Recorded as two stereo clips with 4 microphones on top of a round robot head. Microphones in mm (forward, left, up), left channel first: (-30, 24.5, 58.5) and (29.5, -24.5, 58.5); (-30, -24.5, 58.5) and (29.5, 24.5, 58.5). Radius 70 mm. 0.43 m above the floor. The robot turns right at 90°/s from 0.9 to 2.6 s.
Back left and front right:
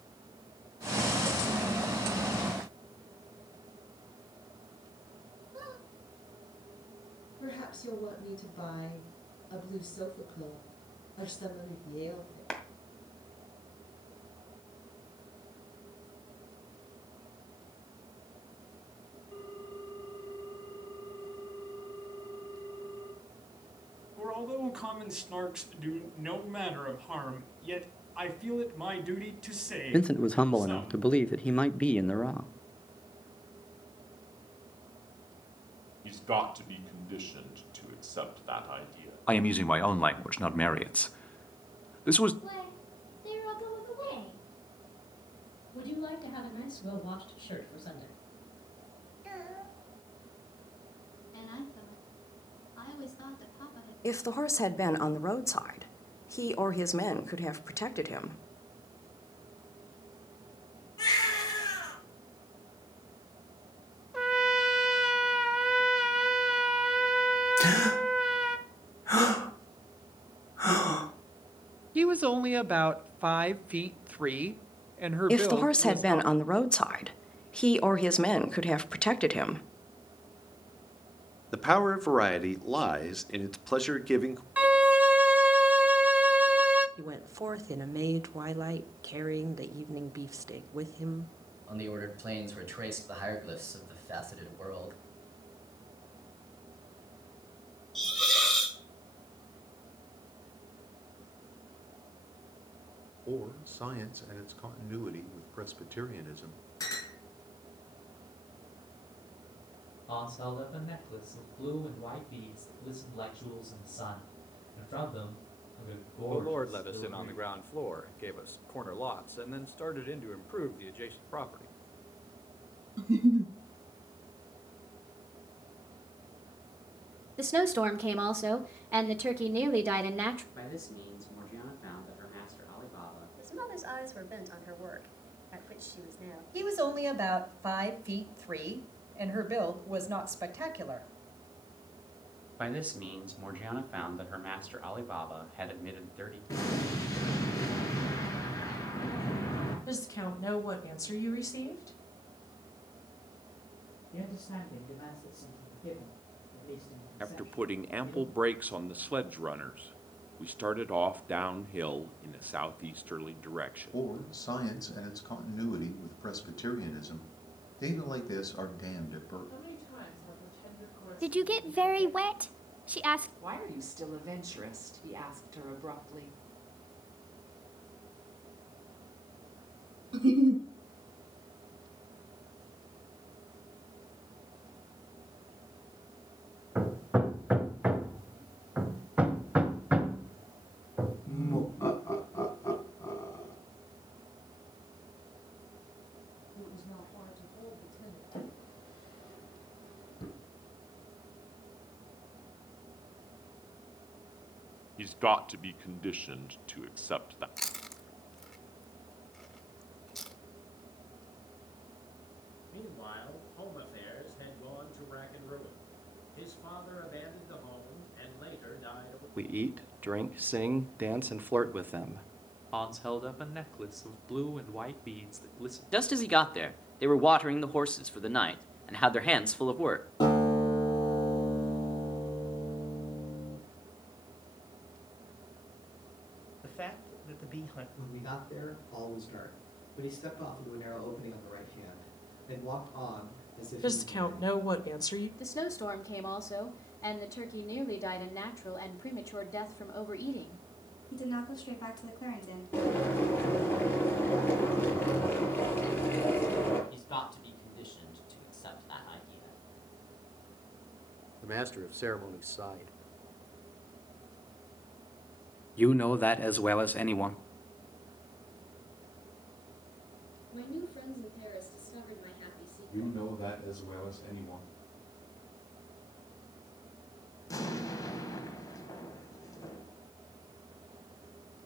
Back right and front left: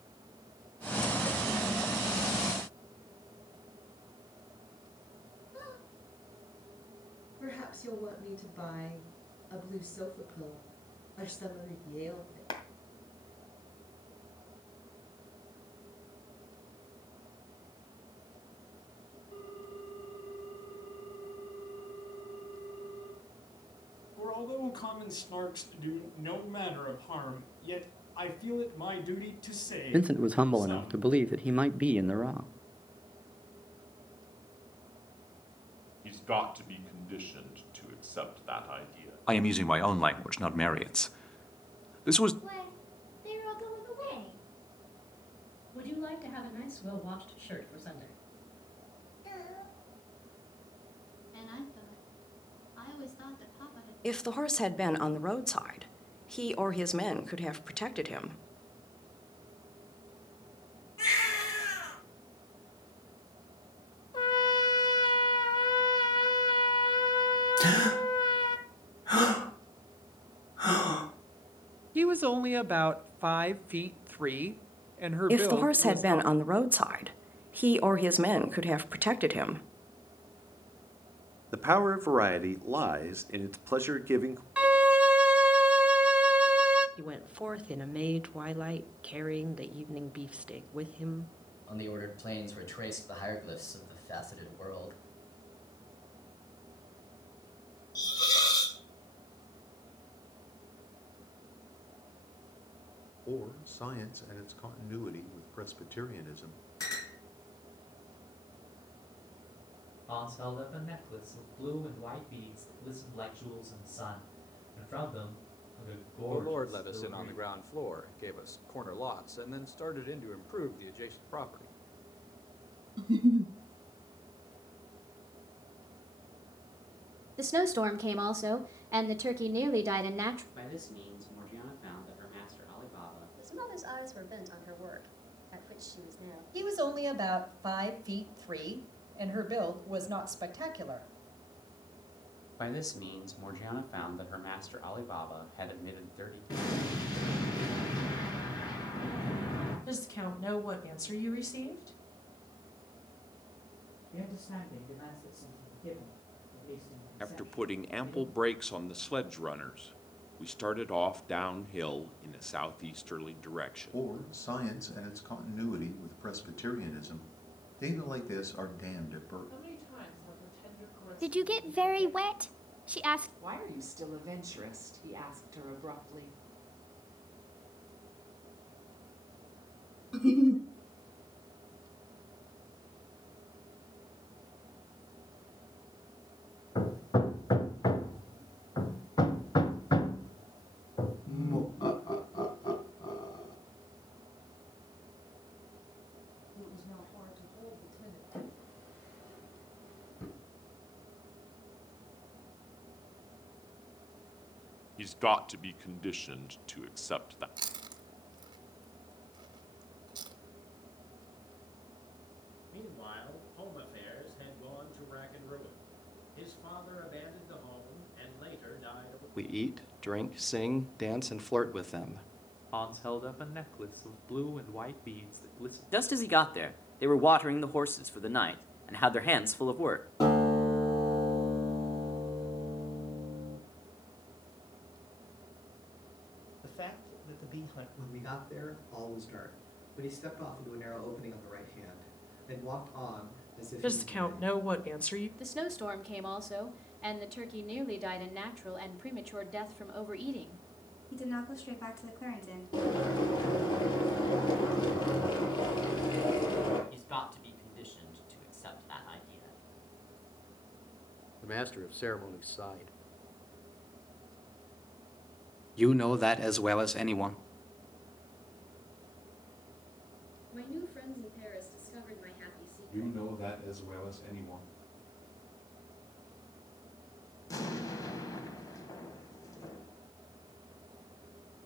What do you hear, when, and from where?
5.5 s a squeak: 80° right, 4.5 m
7.4 s a woman speaking: 155° left, 7.5 m
12.5 s a clap: 140° right, 2 m
19.3 s a ringtone: 160° right, 5.5 m
24.2 s a man speaking: 120° right, 3 m
29.9 s a man speaking: 85° left, 0.8 m
36.0 s a man speaking: 30° right, 3 m
39.3 s a man speaking: 160° left, 0.8 m
42.4 s a woman speaking: 170° left, 9 m
45.7 s a woman speaking: 160° left, 8 m
49.2 s a child speaking: 115° right, 3 m
51.3 s a woman speaking: straight behind, 6 m
54.0 s a woman speaking: 140° left, 1.1 m
61.0 s a baby crying: 175° left, 4.5 m
64.1 s a trumpet: 125° right, 1.4 m
67.6 s a gasp: 170° right, 5 m
72.0 s a woman speaking: 5° left, 0.8 m
75.3 s a woman speaking: 75° left, 0.9 m
81.5 s a man speaking: 60° left, 1.1 m
84.6 s a violin: 10° right, 1.0 m
87.0 s a woman speaking: 25° right, 1.1 m
91.7 s a man speaking: 90° right, 4.5 m
98.0 s a hiss: 135° right, 3 m
103.3 s a man speaking: 90° right, 1.6 m
106.8 s a clink: straight behind, 4.5 m
110.1 s a man speaking: 160° left, 7.5 m
116.3 s a man speaking: 165° right, 1.2 m
123.0 s a giggle: 10° left, 1.2 m
127.4 s a woman speaking: 5° left, 1.2 m
130.6 s a man speaking: 170° right, 6 m
133.4 s a woman speaking: 10° left, 2.5 m
136.5 s a woman speaking: 5° left, 2 m
142.6 s a man speaking: 110° right, 2.5 m
146.5 s an explosion: 175° right, 5 m
149.9 s a woman speaking: straight behind, 3.5 m
154.1 s a man speaking: straight behind, 5.5 m
157.2 s a man speaking: 65° right, 0.8 m
163.9 s a man speaking: 175° left, 2.5 m
169.5 s a woman speaking: straight behind, 9.5 m
171.2 s a woman speaking: 5° right, 0.7 m
173.4 s a woman speaking: straight ahead, 2.0 m
180.1 s a giggle: 45° right, 1.8 m
186.8 s hammering: 110° right, 1.5 m
191.3 s laughter: 165° right, 4 m
196.5 s a woman speaking: 170° right, 8.5 m
198.3 s a drawer: 160° left, 8 m
205.0 s a man speaking: 50° right, 0.7 m
207.6 s chewing: 55° left, 1.0 m
212.7 s a man speaking: 170° right, 5 m
219.4 s a man speaking: 55° right, 1.0 m
222.7 s a man speaking: 125° right, 1.2 m
225.9 s a man speaking: 155° right, 1.0 m
230.2 s a guitar: 170° left, 8.5 m
236.6 s a man speaking: 150° right, 2.5 m
238.0 s a man speaking: 170° left, 7 m
243.8 s a woman speaking: 150° left, 1.6 m
245.4 s a woman speaking: 130° left, 1.4 m
251.1 s a woman speaking: 170° left, 4.5 m
252.7 s boiling: 155° right, 5.5 m
256.9 s a man speaking: 155° left, 4.5 m
261.4 s a man speaking: 80° right, 1.1 m
265.8 s a man speaking: 150° left, 0.9 m
270.5 s a woman speaking: 155° left, 8.5 m
272.9 s a man speaking: straight behind, 9.5 m
277.5 s an explosion: straight behind, 2.0 m